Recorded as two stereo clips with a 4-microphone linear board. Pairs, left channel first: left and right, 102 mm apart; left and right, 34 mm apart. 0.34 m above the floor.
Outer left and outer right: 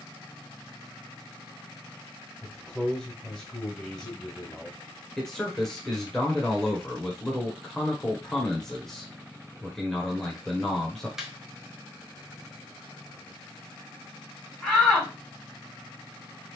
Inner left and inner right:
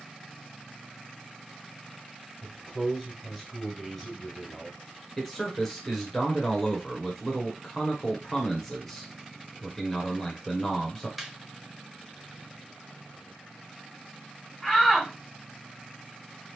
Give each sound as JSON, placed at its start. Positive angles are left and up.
{"t": 2.4, "sound": "a man speaking", "side_deg": 5, "distance_m": 1.7}
{"t": 5.2, "sound": "a man speaking", "side_deg": 5, "distance_m": 0.9}
{"t": 11.2, "sound": "laughter", "side_deg": -5, "distance_m": 1.0}
{"t": 14.6, "sound": "a shout", "side_deg": 15, "distance_m": 2.0}